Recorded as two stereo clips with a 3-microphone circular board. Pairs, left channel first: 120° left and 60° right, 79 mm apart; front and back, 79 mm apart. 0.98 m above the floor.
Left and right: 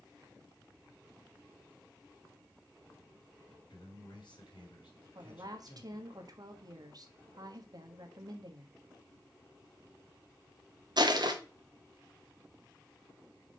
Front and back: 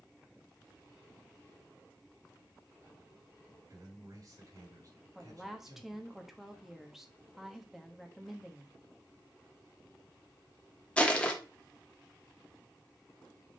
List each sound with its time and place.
3.7 s a man speaking: 140° left, 4 m
5.2 s a woman speaking: 95° right, 1.3 m
11.0 s crushing: 75° right, 1.4 m